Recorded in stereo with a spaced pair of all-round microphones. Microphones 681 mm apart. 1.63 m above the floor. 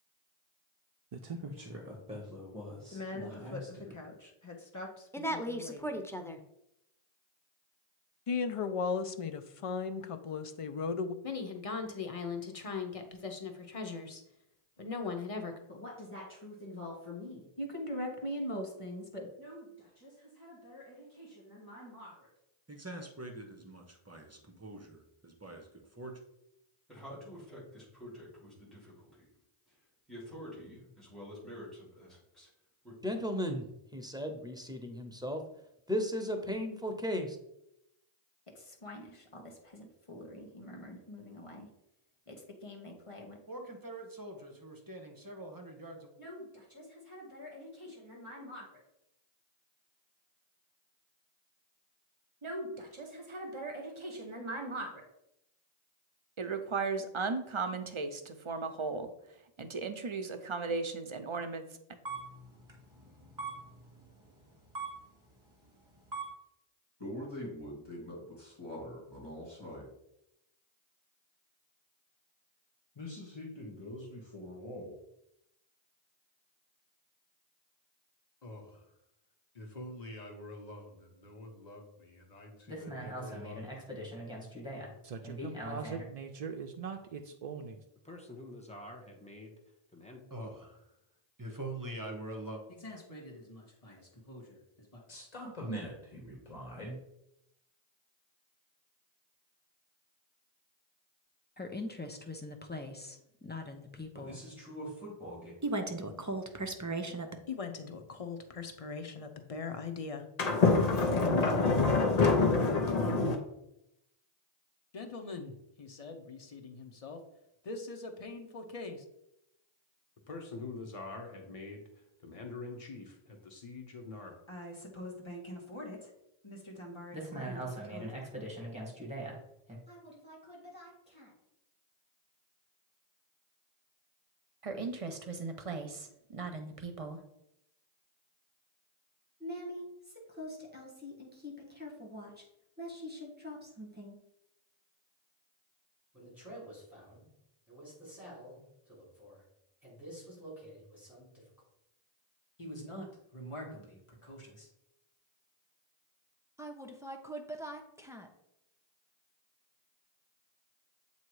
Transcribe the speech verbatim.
In that way, you support each other. She and her Wallace made a fine couple as they rode away. Many had gone to the island to try and get possession of her treasures, but no one had ever. But what does that truth involve for me? You can direct me in most things, but no duchess has had a better education than my Margaret. Exasperated as much by his composure as by his good fortune. But how to effect this project was the difficulty. The authority, as well as merits of Essex, were... Gentlemen, he said, reseating himself, this is a painful case. It's swinish, all this peasant foolery, he murmured, moving away. It's the game they play when... Four Confederate soldiers who were standing several hundred yards away. No duchess has had a better education than my Margaret. No duchess has had a better education than my Margaret. It requires uncommon taste to form a whole, and to introduce accommodations and ornaments and... Go where they would, they met with slaughter on all sides. Missus Higden goes before all. Oh, if only I were alone and no one loved me, and I too... This man also made an expedition against Judea. Such a composite nature is not its own... The person whom the Tsar had made the man... Oh, if only I were alone... Exasperated as much by his composure as by... Stop a minute, he replied. Her interest was in the place, not in the people. This is true of football games. He went into a cold perspiration at the... He went into a cold perspiration at the bare idea. Gentlemen, he said, reseating himself, this is a painful case. The person who the Tsar had made commander-in-chief at the siege of Narva. I suppose the bank can afford it, Mister Dunbar. This man also made an expedition against Judea. And... I would if I could, but I can't. Her interest was in the place, not in the people. Mammy, sit close to Elsie and keep a careful watch, lest she should drop something. When the trail was found, there was the saddle to look for, and this was located with some difficulty. He was not remarkably precocious. I would if I could, but I can't.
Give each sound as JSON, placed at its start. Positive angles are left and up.
{"t": 1.1, "sound": "a man speaking", "side_deg": -60, "distance_m": 0.6}
{"t": 2.9, "sound": "a woman speaking", "side_deg": 25, "distance_m": 1.0}
{"t": 5.1, "sound": "a woman speaking", "side_deg": 5, "distance_m": 0.6}
{"t": 8.3, "sound": "a woman speaking", "side_deg": 55, "distance_m": 0.6}
{"t": 11.2, "sound": "a woman speaking", "side_deg": 55, "distance_m": 0.9}
{"t": 15.7, "sound": "a woman speaking", "side_deg": 20, "distance_m": 1.3}
{"t": 17.6, "sound": "a woman speaking", "side_deg": 50, "distance_m": 1.3}
{"t": 19.4, "sound": "a woman speaking", "side_deg": 30, "distance_m": 1.8}
{"t": 22.7, "sound": "a man speaking", "side_deg": -25, "distance_m": 0.8}
{"t": 26.9, "sound": "a man speaking", "side_deg": 0, "distance_m": 3.5}
{"t": 33.0, "sound": "a man speaking", "side_deg": -5, "distance_m": 0.6}
{"t": 38.5, "sound": "a woman speaking", "side_deg": 50, "distance_m": 1.2}
{"t": 43.5, "sound": "a man speaking", "side_deg": -30, "distance_m": 1.0}
{"t": 46.2, "sound": "a woman speaking", "side_deg": 25, "distance_m": 2.5}
{"t": 52.4, "sound": "a woman speaking", "side_deg": -45, "distance_m": 0.8}
{"t": 56.4, "sound": "a woman speaking", "side_deg": -45, "distance_m": 0.6}
{"t": 62.0, "sound": "a camera shutter", "side_deg": -30, "distance_m": 1.5}
{"t": 67.0, "sound": "a man speaking", "side_deg": 35, "distance_m": 2.5}
{"t": 73.0, "sound": "a man speaking", "side_deg": 40, "distance_m": 1.1}
{"t": 78.4, "sound": "a man speaking", "side_deg": 75, "distance_m": 1.3}
{"t": 82.7, "sound": "a man speaking", "side_deg": -5, "distance_m": 2.0}
{"t": 85.0, "sound": "a man speaking", "side_deg": -65, "distance_m": 0.6}
{"t": 88.0, "sound": "a man speaking", "side_deg": 10, "distance_m": 1.0}
{"t": 90.3, "sound": "a man speaking", "side_deg": -30, "distance_m": 1.1}
{"t": 92.7, "sound": "a man speaking", "side_deg": 60, "distance_m": 1.9}
{"t": 95.1, "sound": "a man speaking", "side_deg": 70, "distance_m": 1.5}
{"t": 101.6, "sound": "a woman speaking", "side_deg": 15, "distance_m": 0.6}
{"t": 104.2, "sound": "a man speaking", "side_deg": 0, "distance_m": 3.5}
{"t": 105.6, "sound": "a woman speaking", "side_deg": -30, "distance_m": 0.6}
{"t": 107.5, "sound": "a woman speaking", "side_deg": 55, "distance_m": 0.8}
{"t": 110.4, "sound": "a sliding door", "side_deg": 70, "distance_m": 0.9}
{"t": 114.9, "sound": "a man speaking", "side_deg": 60, "distance_m": 0.8}
{"t": 120.2, "sound": "a man speaking", "side_deg": 55, "distance_m": 0.8}
{"t": 124.5, "sound": "a woman speaking", "side_deg": 45, "distance_m": 1.4}
{"t": 127.1, "sound": "a man speaking", "side_deg": -10, "distance_m": 1.9}
{"t": 129.9, "sound": "a woman speaking", "side_deg": -10, "distance_m": 2.5}
{"t": 134.6, "sound": "a woman speaking", "side_deg": -55, "distance_m": 0.8}
{"t": 139.4, "sound": "a woman speaking", "side_deg": -15, "distance_m": 1.7}
{"t": 146.1, "sound": "a man speaking", "side_deg": 0, "distance_m": 3.5}
{"t": 152.6, "sound": "a man speaking", "side_deg": 45, "distance_m": 1.5}
{"t": 156.6, "sound": "a woman speaking", "side_deg": -5, "distance_m": 0.7}